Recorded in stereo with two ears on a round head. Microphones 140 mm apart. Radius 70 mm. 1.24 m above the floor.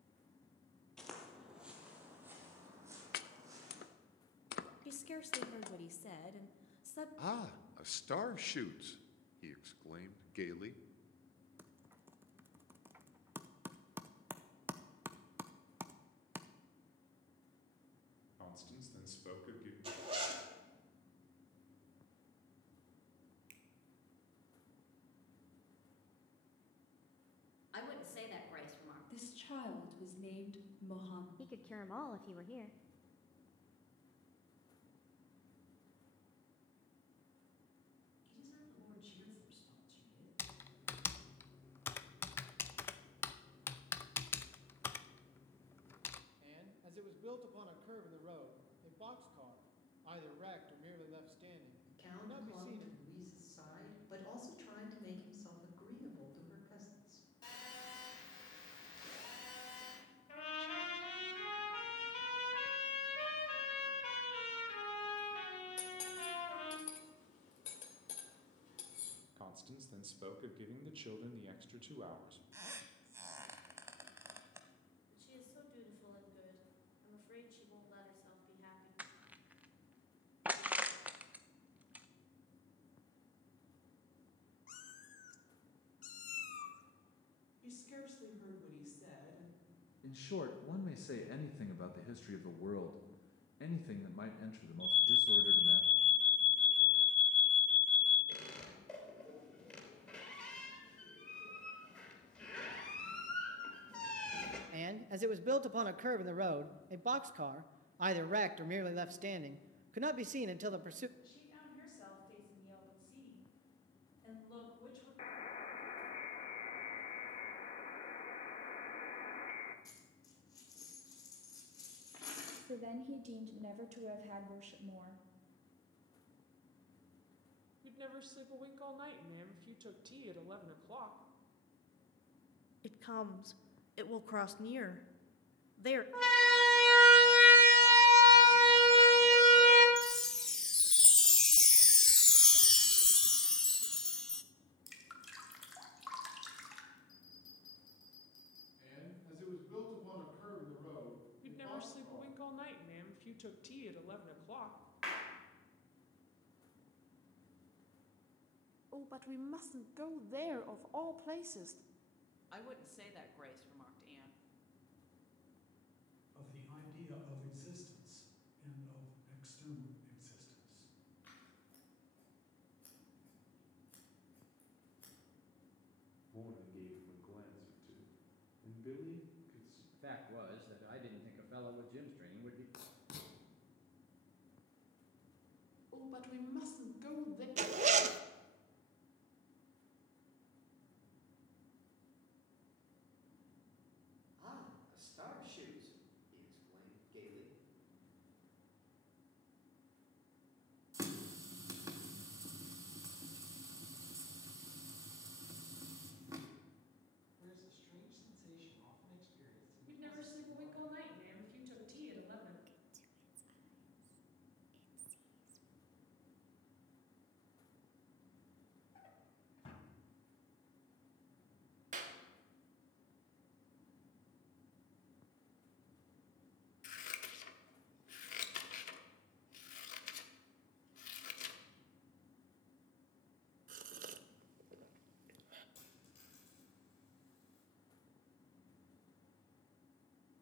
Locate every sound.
1.0 s footsteps: 5° left (ahead or behind), 2 m; by 3.8 s 25° right (ahead or behind), 4 m
3.1 s chopping: 65° left (ahead or behind), 0.7 m
4.8 s a woman speaking: 45° left (ahead or behind), 1.0 m
7.2 s a man speaking: 65° left (ahead or behind), 0.7 m
11.6 s typing on a keyboard: 15° right (ahead or behind), 0.6 m
18.4 s a man speaking: 55° left (ahead or behind), 3 m
19.8 s a zipper: 35° right (ahead or behind), 3 m
23.5 s a finger snap: 60° right (ahead or behind), 1.1 m
27.7 s a woman speaking: 80° left, 3 m
29.1 s a woman speaking: 40° left (ahead or behind), 2 m
31.4 s a woman speaking: 10° left (ahead or behind), 0.6 m
38.2 s a woman speaking: 35° left (ahead or behind), 8 m
40.4 s typing on a keyboard: 15° left (ahead or behind), 0.5 m
46.4 s a man speaking: 40° right (ahead or behind), 1.3 m
51.9 s a woman speaking: 25° left (ahead or behind), 5 m
57.4 s a phone buzzing: 30° left (ahead or behind), 5.5 m
60.3 s a trumpet: 45° left (ahead or behind), 5 m
65.8 s cutlery clinking: 50° left (ahead or behind), 2 m
69.4 s a man speaking: 35° right (ahead or behind), 1.1 m
72.5 s a squeak: 20° right (ahead or behind), 1.1 m
75.1 s a woman speaking: 60° left (ahead or behind), 3.5 m
79.0 s crushing: 10° right (ahead or behind), 0.7 m
84.7 s a cat meowing: 50° left (ahead or behind), 0.9 m
87.6 s a woman speaking: 50° left (ahead or behind), 4.5 m
90.0 s a man speaking: 75° left (ahead or behind), 1.0 m
94.8 s an alarm: 5° left (ahead or behind), 9 m
98.3 s a squeak: 10° left (ahead or behind), 3 m
104.7 s a man speaking: 50° right (ahead or behind), 0.6 m
111.2 s a woman speaking: 30° left (ahead or behind), 7 m
115.2 s a buzzer: 40° left (ahead or behind), 1.2 m
119.8 s a dropped coin: 25° left (ahead or behind), 3 m
122.7 s a woman speaking: 45° right (ahead or behind), 1.0 m
127.8 s a woman speaking: 30° right (ahead or behind), 1.2 m
132.8 s a woman speaking: 65° left (ahead or behind), 0.7 m
136.1 s a siren: 5° left (ahead or behind), 3 m; by 139.9 s 55° right (ahead or behind), 1.9 m
140.0 s a chime: 5° left (ahead or behind), 0.6 m
144.9 s dripping: centre (ahead or behind), 2 m
147.1 s a bell: 25° left (ahead or behind), 6 m
148.8 s a man speaking: 25° left (ahead or behind), 8 m
151.4 s a woman speaking: 45° left (ahead or behind), 1.5 m
155.0 s a clap: 5° right (ahead or behind), 5 m
158.9 s a woman speaking: 15° right (ahead or behind), 0.7 m
162.5 s a woman speaking: centre (ahead or behind), 2 m
166.3 s a man speaking: centre (ahead or behind), 6 m
171.2 s scissors: 10° left (ahead or behind), 5.5 m
176.3 s a man speaking: 20° left (ahead or behind), 2 m
179.9 s a man speaking: 70° right (ahead or behind), 1.1 m
182.7 s writing: 60° left (ahead or behind), 2 m
185.9 s a woman speaking: 60° left (ahead or behind), 3 m
187.6 s a zipper: 50° right (ahead or behind), 0.6 m
194.4 s a man speaking: 30° right (ahead or behind), 4 m
200.9 s a running tap: 20° right (ahead or behind), 1.6 m
207.4 s a man speaking: 5° right (ahead or behind), 9 m
209.9 s a woman speaking: 60° right (ahead or behind), 4 m
212.7 s whispering: 45° right (ahead or behind), 0.7 m
218.9 s a drawer: 35° left (ahead or behind), 2.5 m
221.9 s a clap: 55° right (ahead or behind), 1.6 m
226.8 s scissors: 55° left (ahead or behind), 1.2 m
233.7 s a gasp: 55° right (ahead or behind), 0.6 m
235.8 s a dropped coin: 35° left (ahead or behind), 8.5 m